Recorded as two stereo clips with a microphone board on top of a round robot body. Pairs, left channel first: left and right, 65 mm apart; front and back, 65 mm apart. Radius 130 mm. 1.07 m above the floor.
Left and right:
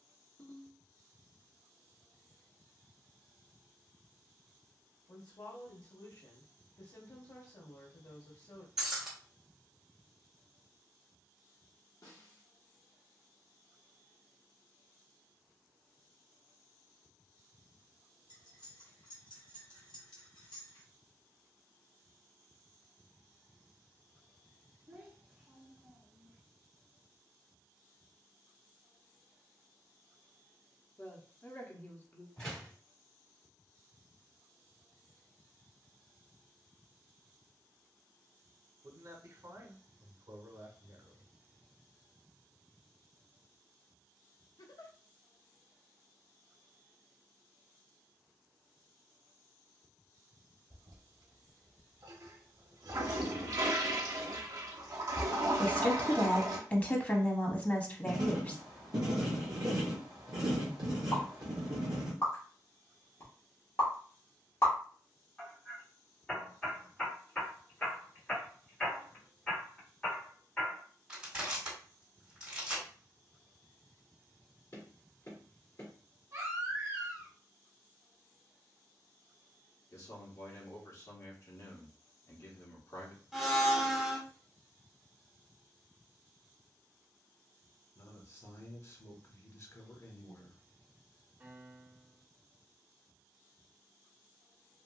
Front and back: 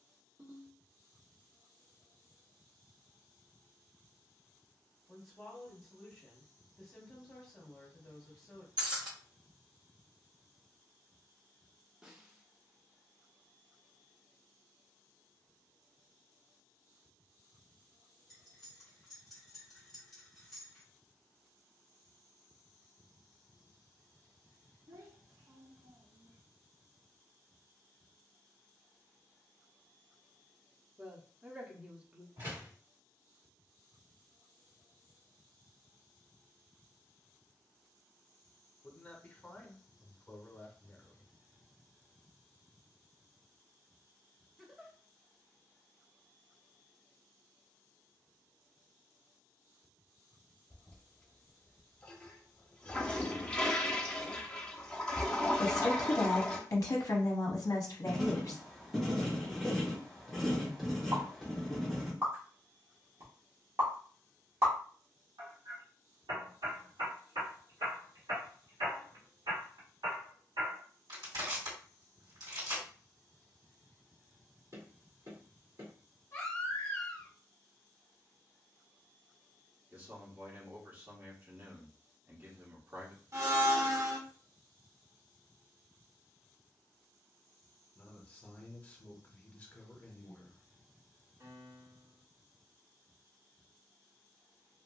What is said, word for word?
When swallowed in solution, the symptoms are similar to those of soda. Well, I reckon he was blue. Wouldn't that be fine? And Clover laughed merrily. They stripped the dead and took from them what was most for their ears. Guess I'll invite him over some afternoon and give him a private... Not a sign of smoke could he discover anywhere.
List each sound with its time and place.
0.4 s a ringtone: 130° left, 1.1 m
5.1 s a woman speaking: 85° left, 1.0 m
8.8 s breaking glass: 170° right, 0.8 m
12.0 s a snare drum: 105° left, 1.0 m
18.3 s cutlery clinking: 85° left, 1.1 m
24.9 s a child speaking: 155° right, 0.5 m
31.0 s a woman speaking: 120° left, 0.7 m
32.4 s a door slam: 165° left, 1.8 m
38.8 s a man speaking: 70° right, 1.2 m
44.6 s a giggle: 95° left, 0.5 m
50.7 s a toilet flushing: 75° right, 1.0 m
55.6 s a woman speaking: 30° left, 0.7 m
58.1 s writing: 90° right, 0.5 m
61.1 s a pop: 135° left, 1.3 m
65.4 s hammering: 170° left, 1.7 m
71.1 s crushing: 165° right, 2 m
74.7 s tapping: 135° left, 2 m
76.3 s a baby crying: 50° right, 0.8 m
79.9 s a man speaking: 120° left, 1.2 m
83.3 s a blender: 170° right, 1.0 m
88.0 s a man speaking: 60° left, 1.0 m
91.4 s a piano: 155° right, 1.3 m